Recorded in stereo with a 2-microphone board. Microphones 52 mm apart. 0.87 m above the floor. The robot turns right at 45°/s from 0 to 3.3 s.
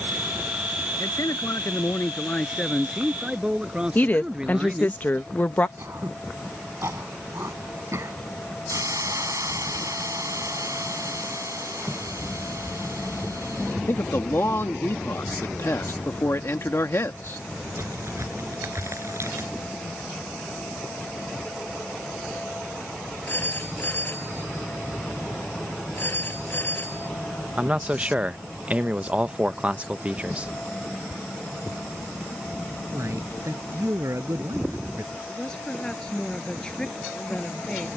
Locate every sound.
1.0 s a man speaking: 95° left; by 5.0 s 165° right
4.0 s a woman speaking: 30° left (ahead or behind)
5.8 s throat clearing: 60° right (ahead or behind)
8.7 s a hiss: 85° right
13.9 s a man speaking: 55° left (ahead or behind)
17.8 s a crack: 60° right (ahead or behind)
23.3 s a phone ringing: 40° left (ahead or behind)
27.6 s a man speaking: 25° right (ahead or behind)
32.9 s a man speaking: 60° right (ahead or behind)
35.3 s a woman speaking: 15° left (ahead or behind)